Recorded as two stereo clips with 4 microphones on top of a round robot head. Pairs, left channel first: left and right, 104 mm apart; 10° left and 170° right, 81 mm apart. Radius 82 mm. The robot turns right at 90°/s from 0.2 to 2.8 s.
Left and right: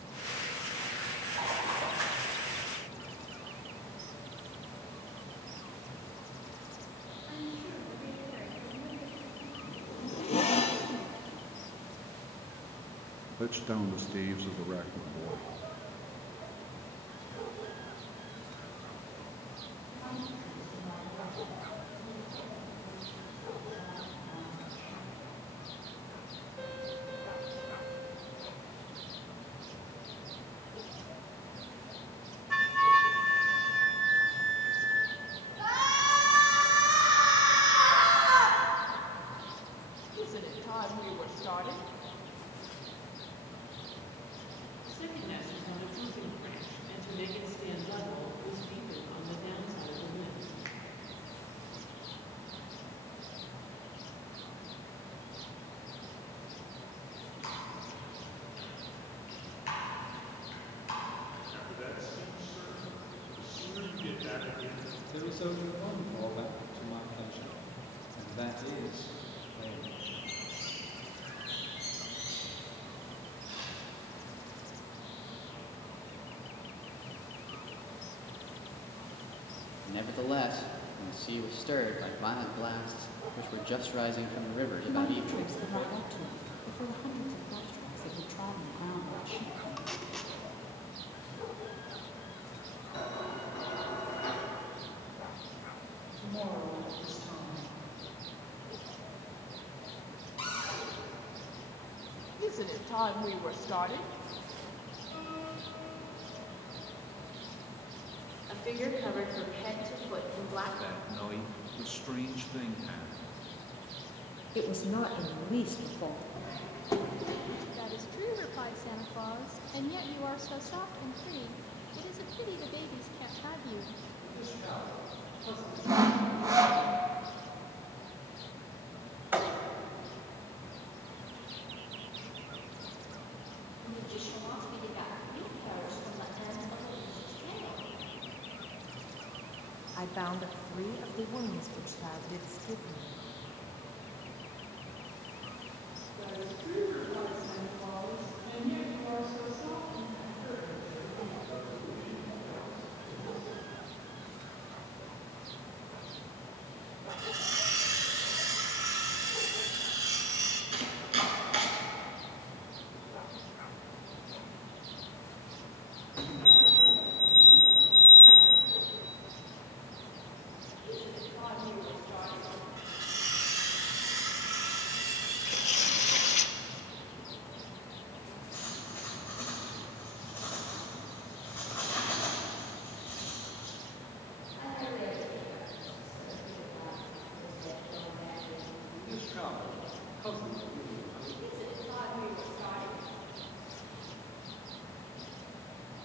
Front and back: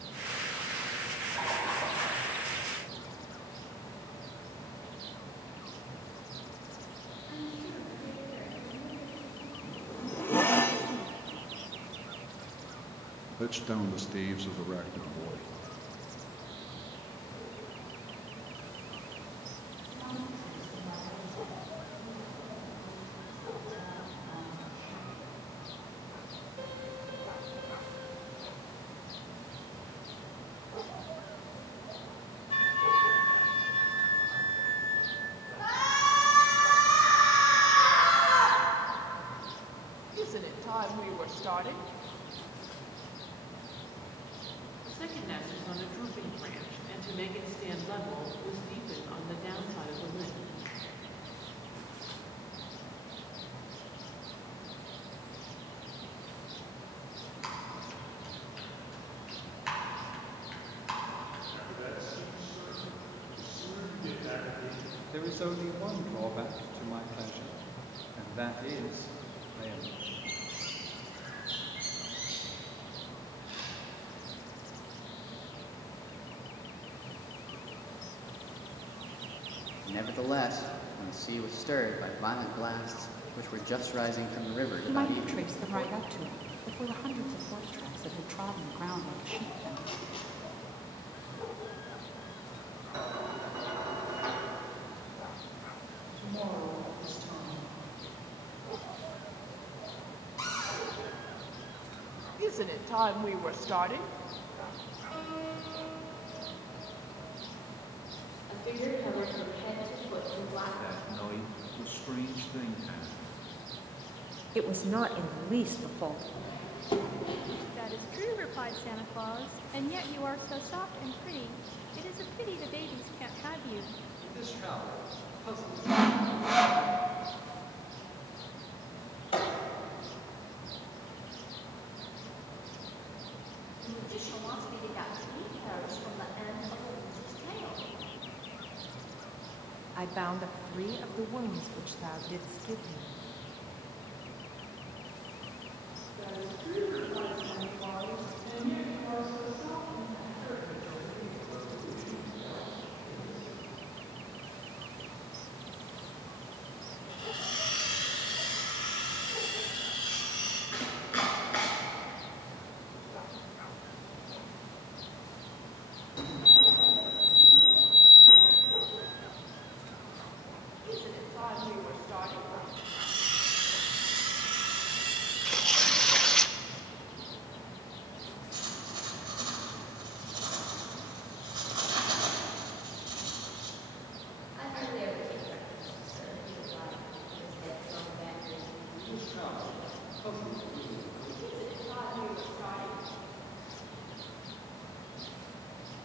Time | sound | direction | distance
1.3 | a zipper | 95° right | 3 m
7.3 | a woman speaking | 15° right | 3.5 m
9.6 | a zipper | 75° left | 0.7 m
13.4 | a man speaking | 80° right | 0.7 m
19.9 | a woman speaking | 160° left | 5 m
26.6 | a piano | straight behind | 3.5 m
32.5 | a flute | 5° right | 0.8 m
35.6 | a shout | 40° right | 2.5 m
40.1 | a woman speaking | 145° left | 1.1 m
44.8 | a woman speaking | 85° left | 2 m
50.6 | a finger snap | 35° right | 1.5 m
57.4 | typing on a keyboard | 110° left | 5 m
61.5 | a man speaking | 175° left | 2.5 m
65.1 | a man speaking | 130° left | 1.5 m
70.0 | a bird | 125° left | 5 m
73.4 | a camera shutter | 140° right | 4.5 m
79.8 | a man speaking | 55° left | 1.1 m
84.9 | a woman speaking | 115° left | 1.4 m
89.8 | tape being pulled | 5° left | 1.3 m
92.9 | dishes clattering | 145° left | 5.5 m
96.2 | a woman speaking | straight behind | 3 m
100.4 | a cupboard door | 55° left | 2.5 m
102.4 | a woman speaking | 140° left | 0.8 m
105.1 | a piano | 105° left | 3.5 m
108.5 | a woman speaking | 10° left | 2.5 m
110.8 | a man speaking | 10° left | 1.1 m
114.5 | a woman speaking | 125° left | 1.0 m
116.4 | cutlery clinking | 30° left | 1.3 m
117.8 | a woman speaking | 70° left | 0.7 m
124.2 | a man speaking | 100° left | 3 m
125.8 | sawing | 80° right | 1.1 m
129.3 | a thud | 20° right | 1.6 m
133.8 | a woman speaking | 65° left | 3 m
139.9 | a woman speaking | 135° left | 0.9 m
146.2 | a woman speaking | 135° right | 2.5 m
150.1 | a man speaking | 150° left | 3.5 m
157.1 | cutlery clinking | 30° right | 1.3 m
160.7 | chopping | 65° right | 1.6 m
166.2 | a fire alarm | 20° left | 4.5 m
170.8 | a woman speaking | 130° left | 2.5 m
172.8 | cutlery clinking | 155° right | 1.1 m
175.4 | tearing paper | 95° left | 0.5 m
178.5 | writing | 165° left | 1.8 m
184.6 | a woman speaking | 110° left | 3 m
188.9 | a man speaking | 15° left | 2.5 m
191.4 | a woman speaking | 90° right | 2 m